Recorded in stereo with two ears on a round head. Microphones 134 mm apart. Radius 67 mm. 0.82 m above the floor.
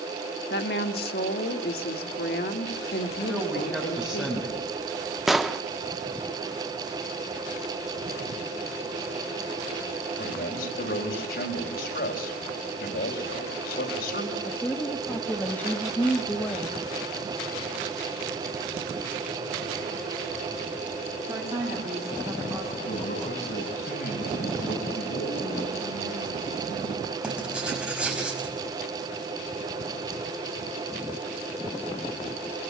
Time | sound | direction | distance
0.5 | a woman speaking | 75° left (ahead or behind) | 1.6 m
3.3 | a man speaking | 5° right (ahead or behind) | 7 m
5.3 | an explosion | centre (ahead or behind) | 0.5 m
10.2 | a man speaking | 70° left (ahead or behind) | 5 m
14.4 | a woman speaking | 10° left (ahead or behind) | 1.4 m
21.3 | a woman speaking | 25° right (ahead or behind) | 4.5 m
22.8 | a man speaking | 55° left (ahead or behind) | 8.5 m
27.2 | writing | 5° right (ahead or behind) | 4.5 m